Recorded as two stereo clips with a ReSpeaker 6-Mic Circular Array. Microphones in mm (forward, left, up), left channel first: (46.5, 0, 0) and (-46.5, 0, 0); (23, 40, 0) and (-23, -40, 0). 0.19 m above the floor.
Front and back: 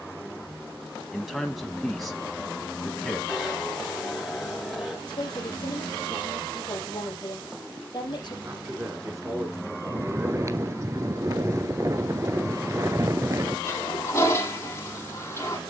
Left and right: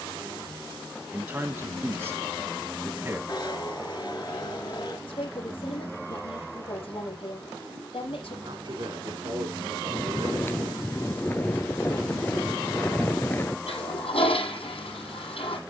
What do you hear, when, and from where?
1.1 s a man speaking: 90° right, 1.1 m
3.3 s a zipper: 90° left, 3 m
5.1 s a woman speaking: 40° left, 5 m
8.4 s a man speaking: 130° right, 2.5 m
9.9 s snoring: 125° left, 0.7 m
13.7 s a toilet flushing: 60° left, 7 m